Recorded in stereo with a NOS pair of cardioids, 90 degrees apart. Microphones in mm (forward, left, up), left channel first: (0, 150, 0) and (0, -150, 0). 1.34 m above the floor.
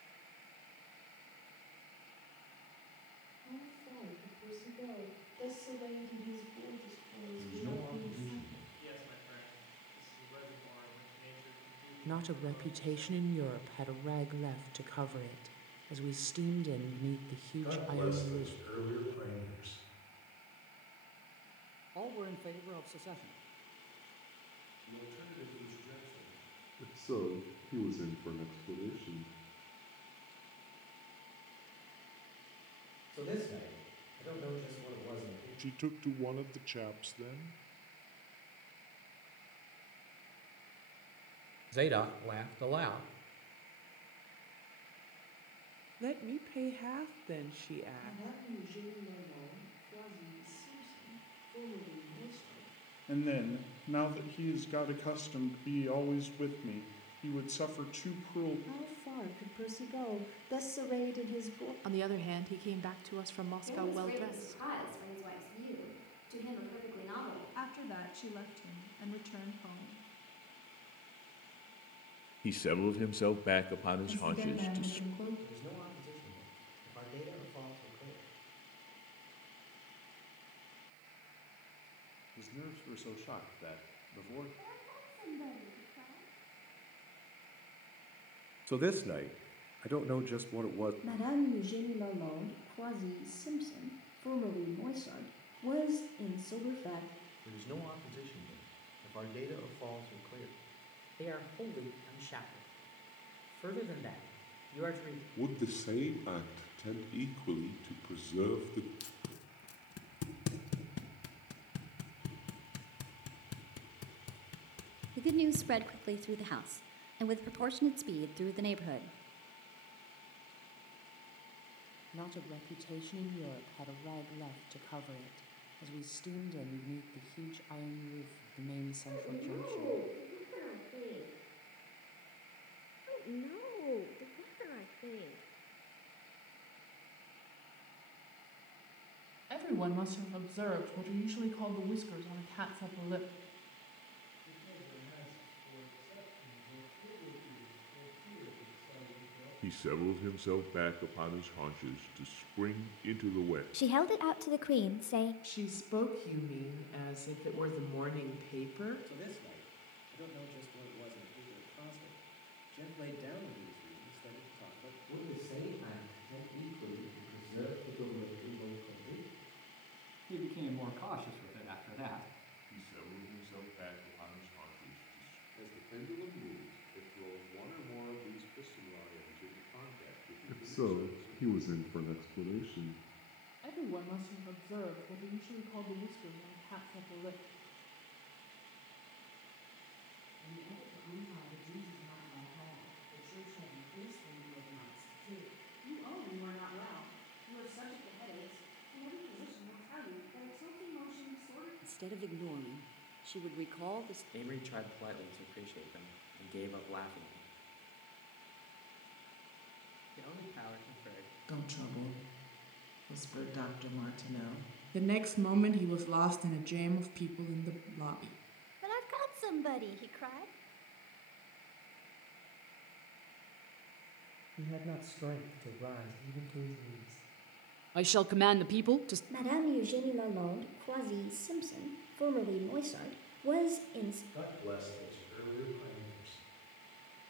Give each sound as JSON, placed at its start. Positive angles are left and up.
{"t": 3.5, "sound": "a woman speaking", "azimuth_deg": 20, "distance_m": 4.5}
{"t": 7.4, "sound": "a man speaking", "azimuth_deg": 5, "distance_m": 2.5}
{"t": 8.8, "sound": "a man speaking", "azimuth_deg": 65, "distance_m": 4.5}
{"t": 12.1, "sound": "a woman speaking", "azimuth_deg": -45, "distance_m": 0.7}
{"t": 17.6, "sound": "a man speaking", "azimuth_deg": 50, "distance_m": 7.0}
{"t": 21.9, "sound": "a man speaking", "azimuth_deg": -20, "distance_m": 0.7}
{"t": 24.9, "sound": "a man speaking", "azimuth_deg": 60, "distance_m": 4.5}
{"t": 26.8, "sound": "a man speaking", "azimuth_deg": 10, "distance_m": 1.3}
{"t": 33.1, "sound": "a man speaking", "azimuth_deg": 10, "distance_m": 4.5}
{"t": 35.6, "sound": "a man speaking", "azimuth_deg": -25, "distance_m": 0.5}
{"t": 41.7, "sound": "a man speaking", "azimuth_deg": -35, "distance_m": 0.9}
{"t": 46.0, "sound": "a woman speaking", "azimuth_deg": -30, "distance_m": 0.6}
{"t": 48.0, "sound": "a woman speaking", "azimuth_deg": 25, "distance_m": 5.0}
{"t": 53.1, "sound": "a man speaking", "azimuth_deg": 25, "distance_m": 1.2}
{"t": 58.7, "sound": "a woman speaking", "azimuth_deg": 10, "distance_m": 1.6}
{"t": 61.8, "sound": "a woman speaking", "azimuth_deg": -55, "distance_m": 0.5}
{"t": 63.7, "sound": "a woman speaking", "azimuth_deg": 65, "distance_m": 4.5}
{"t": 67.5, "sound": "a woman speaking", "azimuth_deg": 60, "distance_m": 1.3}
{"t": 72.4, "sound": "a man speaking", "azimuth_deg": 30, "distance_m": 0.6}
{"t": 74.1, "sound": "a woman speaking", "azimuth_deg": 25, "distance_m": 2.5}
{"t": 75.4, "sound": "a man speaking", "azimuth_deg": 10, "distance_m": 4.0}
{"t": 82.4, "sound": "a man speaking", "azimuth_deg": 20, "distance_m": 1.2}
{"t": 84.6, "sound": "a woman speaking", "azimuth_deg": -10, "distance_m": 2.0}
{"t": 88.7, "sound": "a man speaking", "azimuth_deg": -5, "distance_m": 0.6}
{"t": 91.0, "sound": "a woman speaking", "azimuth_deg": 15, "distance_m": 1.3}
{"t": 97.5, "sound": "a man speaking", "azimuth_deg": 5, "distance_m": 2.0}
{"t": 101.2, "sound": "a man speaking", "azimuth_deg": 10, "distance_m": 2.0}
{"t": 105.4, "sound": "a man speaking", "azimuth_deg": 25, "distance_m": 1.3}
{"t": 109.0, "sound": "tape being pulled", "azimuth_deg": 50, "distance_m": 0.9}
{"t": 115.2, "sound": "a woman speaking", "azimuth_deg": -40, "distance_m": 0.6}
{"t": 122.1, "sound": "a woman speaking", "azimuth_deg": 15, "distance_m": 0.9}
{"t": 129.1, "sound": "a woman speaking", "azimuth_deg": 15, "distance_m": 3.5}
{"t": 133.1, "sound": "a woman speaking", "azimuth_deg": 35, "distance_m": 0.8}
{"t": 139.5, "sound": "a woman speaking", "azimuth_deg": -5, "distance_m": 2.0}
{"t": 144.4, "sound": "a man speaking", "azimuth_deg": 40, "distance_m": 5.5}
{"t": 149.6, "sound": "a man speaking", "azimuth_deg": -45, "distance_m": 0.5}
{"t": 153.7, "sound": "a woman speaking", "azimuth_deg": 70, "distance_m": 0.7}
{"t": 155.4, "sound": "a woman speaking", "azimuth_deg": 55, "distance_m": 1.9}
{"t": 159.1, "sound": "a man speaking", "azimuth_deg": 25, "distance_m": 2.5}
{"t": 165.1, "sound": "a man speaking", "azimuth_deg": 70, "distance_m": 3.0}
{"t": 170.3, "sound": "a man speaking", "azimuth_deg": -5, "distance_m": 2.5}
{"t": 172.7, "sound": "a man speaking", "azimuth_deg": 5, "distance_m": 3.0}
{"t": 175.6, "sound": "a man speaking", "azimuth_deg": 20, "distance_m": 3.0}
{"t": 180.5, "sound": "a man speaking", "azimuth_deg": 55, "distance_m": 0.9}
{"t": 183.6, "sound": "a woman speaking", "azimuth_deg": 15, "distance_m": 1.3}
{"t": 190.4, "sound": "a woman speaking", "azimuth_deg": 5, "distance_m": 6.5}
{"t": 195.8, "sound": "a woman speaking", "azimuth_deg": 20, "distance_m": 3.0}
{"t": 201.8, "sound": "a woman speaking", "azimuth_deg": -20, "distance_m": 0.8}
{"t": 204.3, "sound": "a man speaking", "azimuth_deg": 40, "distance_m": 1.5}
{"t": 210.2, "sound": "a man speaking", "azimuth_deg": 40, "distance_m": 1.8}
{"t": 211.5, "sound": "a woman speaking", "azimuth_deg": 55, "distance_m": 2.5}
{"t": 214.9, "sound": "a woman speaking", "azimuth_deg": -30, "distance_m": 1.2}
{"t": 218.8, "sound": "a woman speaking", "azimuth_deg": -65, "distance_m": 0.7}
{"t": 224.6, "sound": "a man speaking", "azimuth_deg": -20, "distance_m": 1.0}
{"t": 227.9, "sound": "a woman speaking", "azimuth_deg": -65, "distance_m": 0.5}
{"t": 229.3, "sound": "a woman speaking", "azimuth_deg": -25, "distance_m": 0.9}
{"t": 234.3, "sound": "a man speaking", "azimuth_deg": 60, "distance_m": 6.0}